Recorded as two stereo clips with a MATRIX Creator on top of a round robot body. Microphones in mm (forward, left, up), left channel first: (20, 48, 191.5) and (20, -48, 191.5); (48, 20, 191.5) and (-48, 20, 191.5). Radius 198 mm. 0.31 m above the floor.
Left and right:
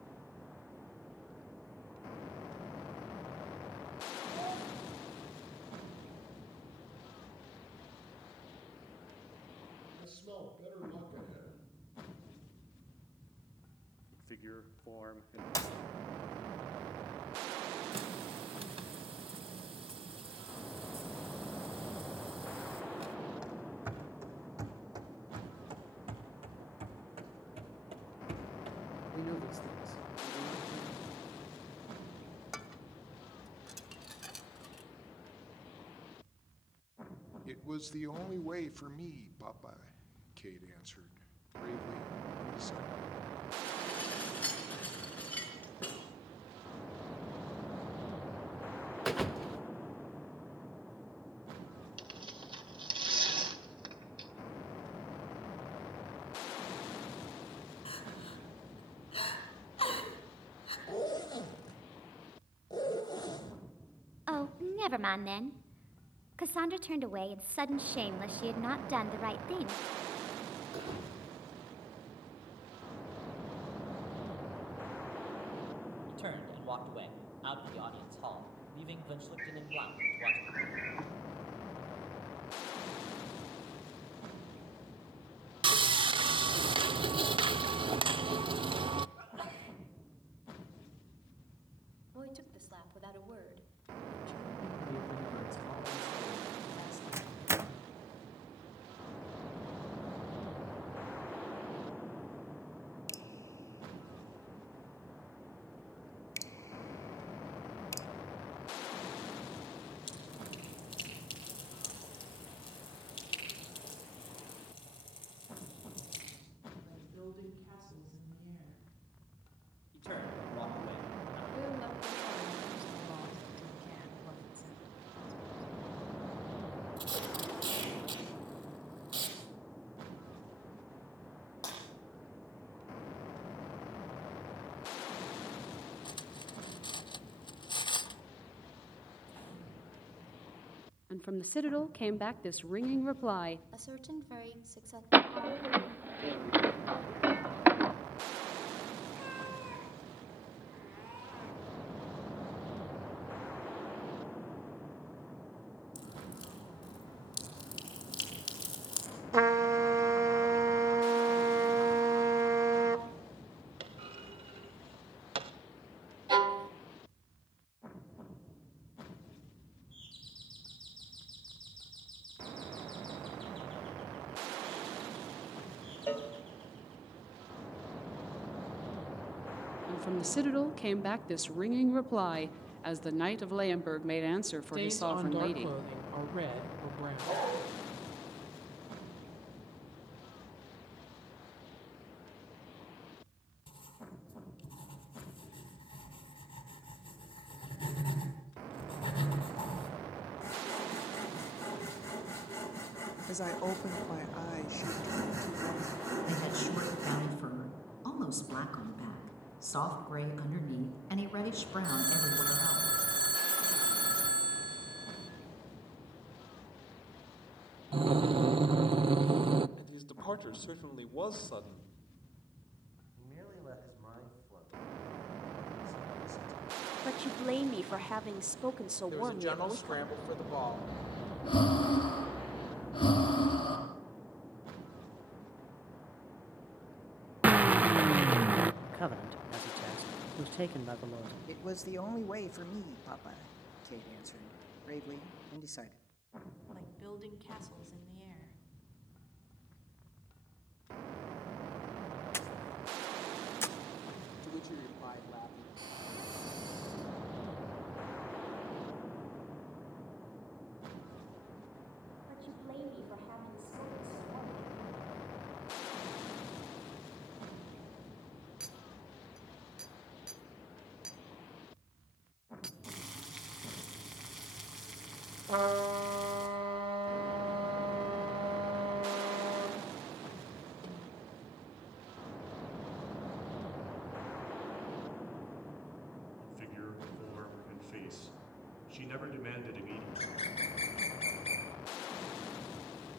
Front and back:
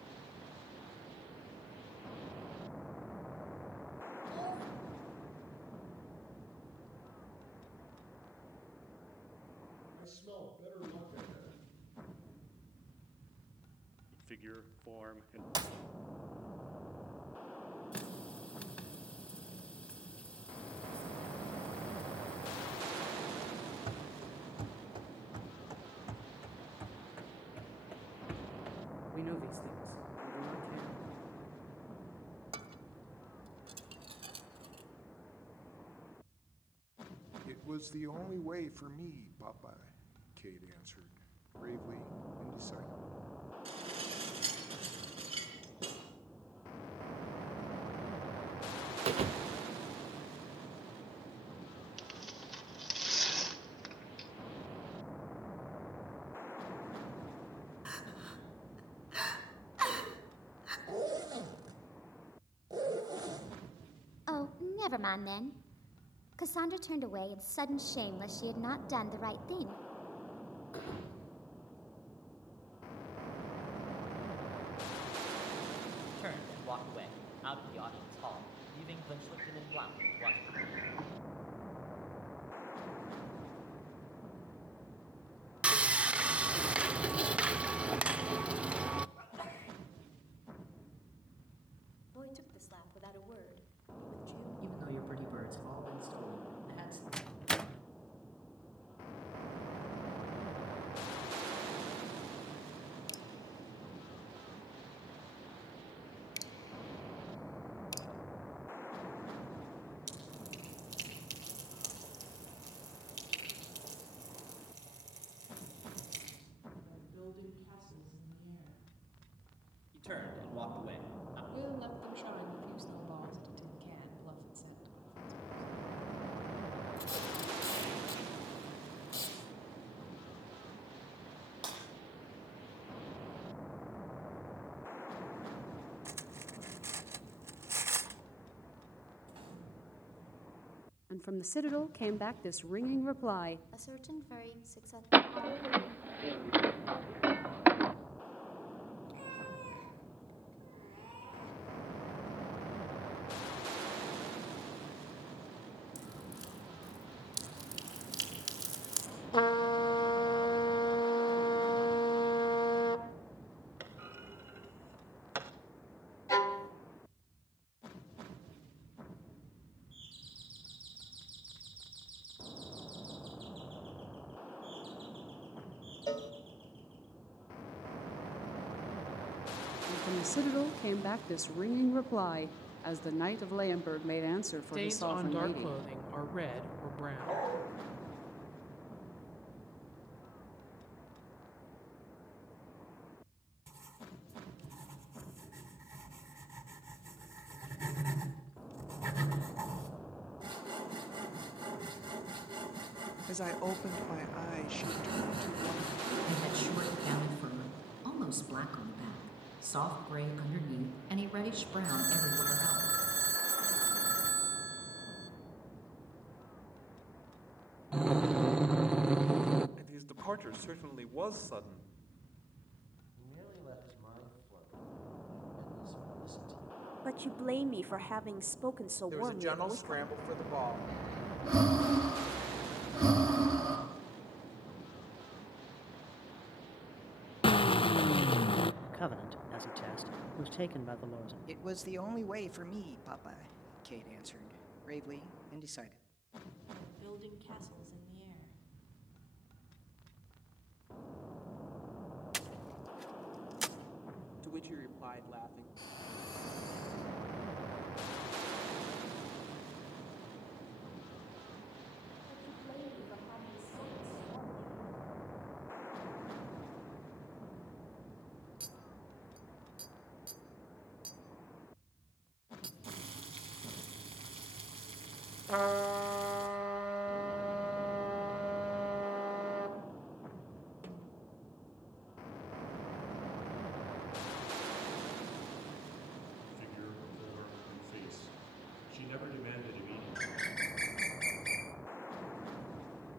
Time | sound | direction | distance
4.3 | a child speaking | 140° right | 3 m
9.9 | a man speaking | 125° right | 9 m
14.1 | a man speaking | 100° left | 1.4 m
15.6 | a clap | 140° left | 2.5 m
17.9 | a running tap | 80° right | 2.5 m
23.4 | running footsteps | 175° right | 1.4 m
29.1 | a man speaking | 120° left | 1.6 m
32.5 | dishes clattering | 175° right | 1.8 m
37.5 | a man speaking | 175° left | 1.5 m
43.6 | dishes clattering | 165° left | 5 m
49.0 | a thud | straight behind | 0.5 m
52.0 | tearing paper | 90° right | 2.5 m
57.9 | crying | 100° left | 3 m
60.9 | a zipper | 135° left | 1.9 m
64.3 | a woman speaking | 25° right | 1.2 m
70.7 | a thud | 70° right | 9.5 m
76.1 | a man speaking | 105° right | 2.5 m
79.4 | a bird | straight behind | 1.8 m
85.6 | sawing | 105° right | 0.8 m
89.2 | a sneeze | 65° right | 4.5 m
92.1 | a woman speaking | 60° right | 2.5 m
94.6 | a man speaking | 150° left | 5 m
97.1 | a microwave | 75° right | 0.7 m
103.1 | dripping | 40° left | 0.8 m
110.1 | dripping | 125° left | 10 m
116.8 | a woman speaking | 135° right | 6 m
119.9 | a man speaking | 135° left | 6 m
121.5 | a woman speaking | 165° right | 4 m
127.0 | tape being pulled | 60° right | 5.5 m
131.6 | breaking glass | 145° left | 10 m
136.1 | cutlery clinking | 120° left | 0.7 m
139.2 | a gunshot | 160° left | 3.5 m
141.1 | a woman speaking | 30° left | 0.9 m
143.7 | a woman speaking | 50° right | 2 m
145.1 | a door slam | 135° right | 0.7 m
149.1 | a cat meowing | 165° right | 3.5 m
155.9 | dripping | 130° left | 5.5 m
159.3 | a trumpet | 35° right | 1.1 m
163.8 | a clunk | 115° right | 0.5 m
166.3 | a violin | 55° right | 1.2 m
169.9 | a doorbell | 170° left | 7 m
176.1 | a cowbell | 30° left | 1.7 m
179.9 | a woman speaking | 5° left | 1.0 m
184.7 | a woman speaking | 85° right | 1.7 m
187.2 | a dog barking | 100° right | 4.5 m
193.7 | writing | 120° left | 4 m
200.4 | sawing | 150° left | 3.5 m
203.3 | a woman speaking | 75° left | 1.2 m
204.8 | sawing | 150° right | 4.5 m
206.3 | a woman speaking | 150° left | 4.5 m
211.8 | a phone ringing | 125° right | 2 m
217.9 | breathing | 100° right | 0.8 m
219.8 | a man speaking | 115° left | 1.8 m
223.2 | a man speaking | 150° right | 4 m
227.1 | a woman speaking | 160° right | 1.0 m
229.1 | a woman speaking | 130° left | 2 m
230.9 | breathing | 125° left | 3.5 m
237.4 | a drill | 15° right | 0.6 m
238.8 | a man speaking | 50° right | 0.9 m
241.5 | a man speaking | 90° left | 1.3 m
246.7 | a woman speaking | straight behind | 3.5 m
252.3 | breathing | 100° left | 1.4 m
254.4 | a woman speaking | 120° left | 2 m
255.8 | a cupboard door | 50° right | 4.5 m
262.3 | a woman speaking | 65° right | 4 m
268.6 | a clink | 170° right | 1.5 m
272.8 | boiling | 175° right | 4.5 m
275.5 | a trumpet | 100° right | 3.5 m
280.8 | a snare drum | 115° right | 2.5 m
286.4 | a man speaking | 175° right | 6.5 m
290.1 | a bird | 85° left | 0.9 m